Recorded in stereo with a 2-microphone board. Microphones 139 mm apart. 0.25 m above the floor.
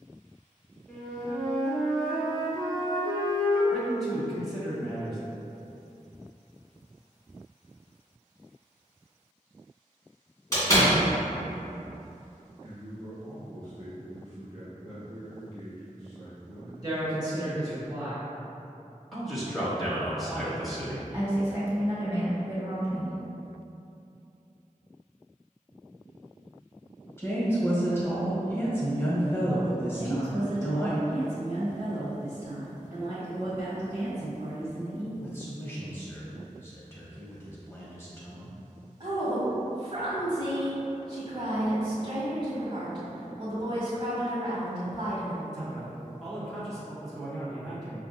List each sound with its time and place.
0.9 s a flute: 5° left (ahead or behind), 1.7 m
3.7 s a man speaking: centre (ahead or behind), 1.4 m
10.5 s a door slam: 25° left (ahead or behind), 1.8 m
12.6 s a man speaking: 30° right (ahead or behind), 1.3 m
16.8 s a man speaking: 30° right (ahead or behind), 1.4 m
19.1 s a man speaking: centre (ahead or behind), 1.0 m
21.1 s a woman speaking: 20° right (ahead or behind), 1.5 m
27.2 s a woman speaking: 15° left (ahead or behind), 1.2 m
29.9 s a woman speaking: 20° right (ahead or behind), 1.4 m
35.2 s a man speaking: 20° left (ahead or behind), 1.0 m
39.0 s a woman speaking: 35° right (ahead or behind), 1.7 m
45.5 s a man speaking: centre (ahead or behind), 1.9 m